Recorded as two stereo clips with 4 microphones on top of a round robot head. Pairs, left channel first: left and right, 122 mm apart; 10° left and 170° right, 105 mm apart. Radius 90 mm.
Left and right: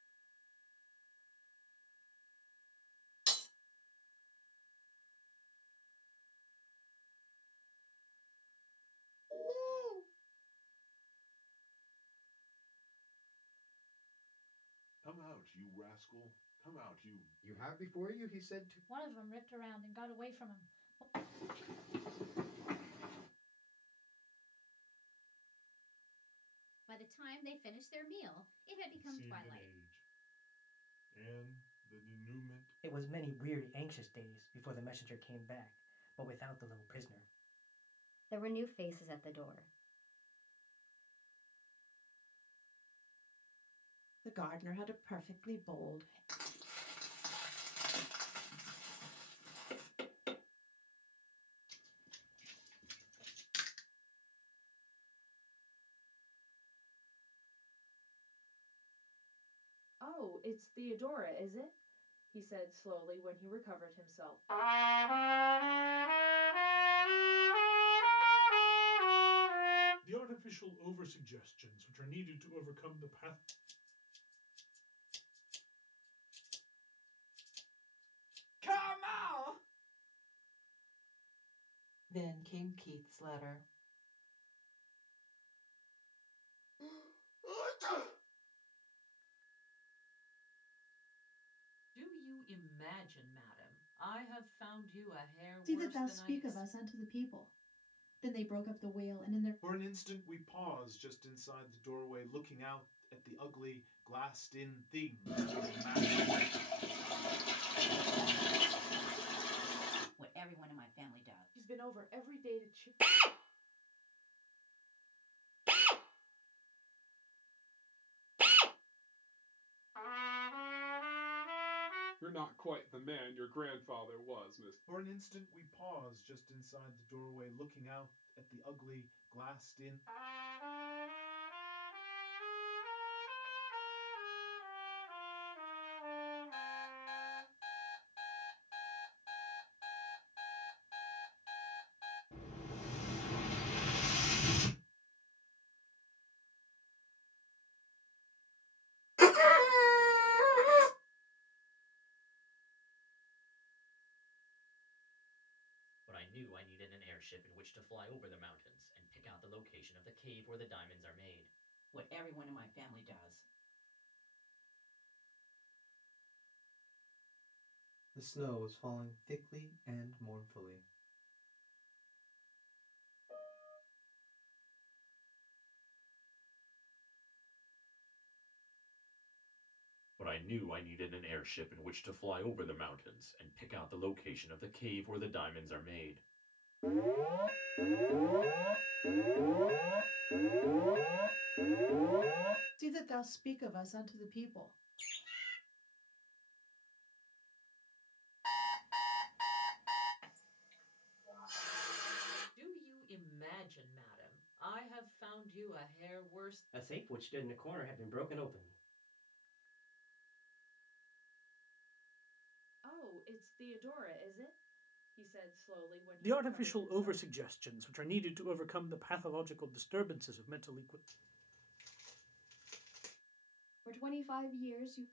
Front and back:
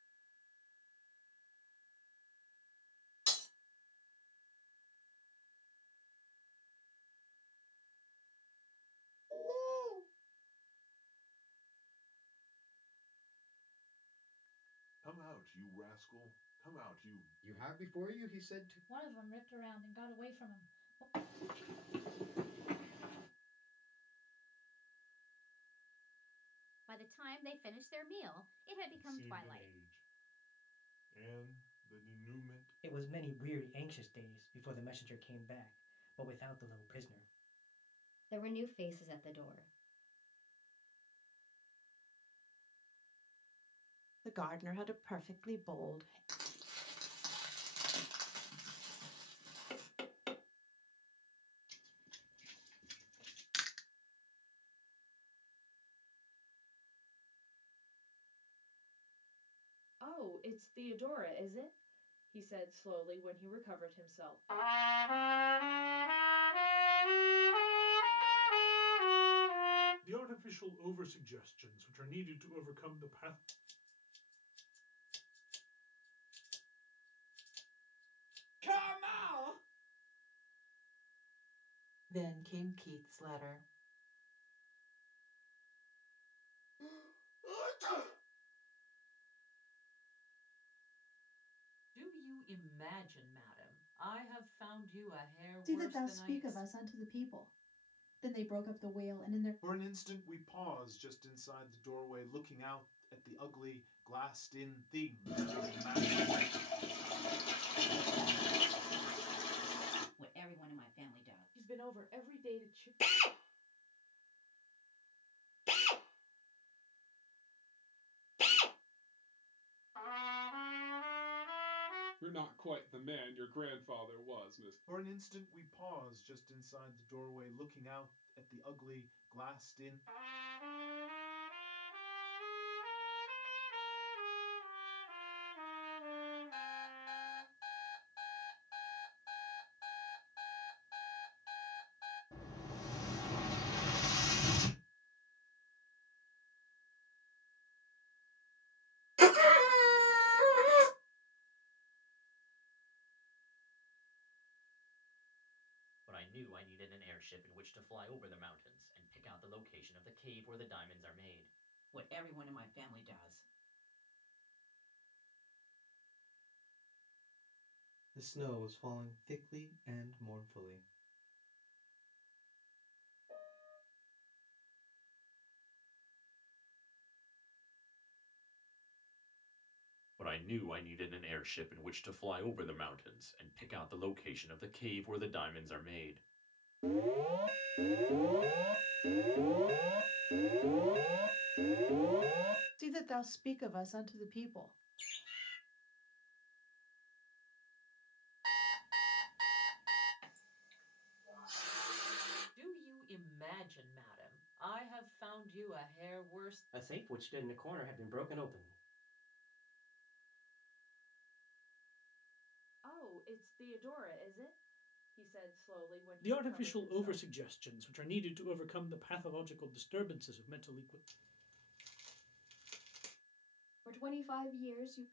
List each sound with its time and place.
3.3 s breaking glass: 70° left, 1.9 m
9.3 s a bird: 170° left, 1.4 m
15.0 s a man speaking: 75° left, 0.8 m
17.4 s a man speaking: 155° left, 1.1 m
18.9 s a woman speaking: 15° left, 0.9 m
21.1 s running footsteps: 85° left, 2 m; by 23.3 s 155° left, 1.7 m
26.9 s a woman speaking: 115° left, 0.7 m
28.9 s a man speaking: 105° left, 1.5 m
32.8 s a man speaking: 25° left, 0.9 m
38.3 s a woman speaking: 15° left, 0.7 m
44.2 s a woman speaking: 95° left, 0.8 m
46.3 s crushing: 170° left, 0.6 m
49.7 s knocking: 100° left, 1.6 m
51.7 s running footsteps: 145° left, 1.8 m; by 53.4 s 65° right, 1.7 m
53.5 s chewing: 100° left, 0.6 m
60.0 s a woman speaking: 160° right, 0.8 m
64.5 s a trumpet: 45° left, 1.3 m
70.0 s a man speaking: 120° left, 1.4 m
73.5 s scissors: 75° left, 1.8 m
78.6 s a shout: 175° right, 1.3 m
82.1 s a woman speaking: 115° left, 1.5 m
86.8 s a sneeze: 35° left, 0.8 m
92.0 s a woman speaking: 120° left, 1.7 m
95.7 s a woman speaking: 65° left, 1.4 m
99.6 s a man speaking: 60° left, 1.0 m
105.3 s a toilet flushing: 45° left, 1.1 m
110.2 s a woman speaking: 30° right, 0.8 m
111.5 s a woman speaking: 130° right, 0.6 m
113.0 s a drill: 10° right, 0.5 m
120.0 s a trumpet: 45° left, 1.7 m
122.2 s a man speaking: 170° right, 0.6 m
124.9 s a man speaking: 135° left, 1.3 m
130.1 s a trumpet: straight behind, 1.4 m
136.5 s an alarm clock: 60° left, 1.6 m
142.3 s an explosion: 65° left, 1.0 m
149.2 s a scream: 170° left, 0.9 m
156.1 s a man speaking: 120° left, 1.6 m
161.9 s a woman speaking: 150° left, 1.2 m
168.2 s a man speaking: 175° right, 1.0 m
173.3 s a piano: straight behind, 1.5 m
180.2 s a man speaking: 100° left, 1.5 m
186.8 s an alarm: 170° left, 0.6 m
192.8 s a woman speaking: 90° left, 0.9 m
195.0 s a bird: 40° left, 0.6 m
198.4 s an alarm clock: 170° left, 0.9 m
200.2 s a running tap: 165° left, 1.4 m
202.6 s a woman speaking: 115° left, 1.7 m
206.7 s a man speaking: 135° left, 1.2 m
212.8 s a woman speaking: 90° right, 0.6 m
216.2 s a man speaking: 20° right, 0.5 m
221.1 s a crack: 160° left, 1.1 m
223.8 s a woman speaking: 65° left, 1.3 m